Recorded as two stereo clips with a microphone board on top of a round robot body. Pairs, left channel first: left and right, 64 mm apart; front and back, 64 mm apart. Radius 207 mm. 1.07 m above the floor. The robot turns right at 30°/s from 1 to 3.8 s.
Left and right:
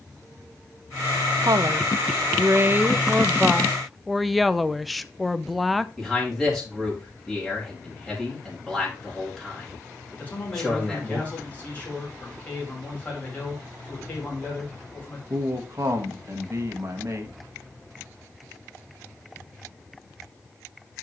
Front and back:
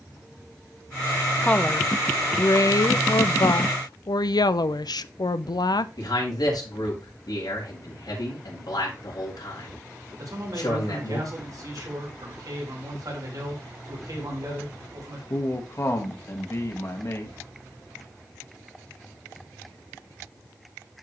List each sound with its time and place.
1.4 s a woman speaking: 70° right, 0.7 m; by 5.9 s straight ahead, 0.7 m
6.0 s a man speaking: straight ahead, 4.5 m
10.2 s a man speaking: 155° left, 5 m
15.3 s a man speaking: 45° right, 2 m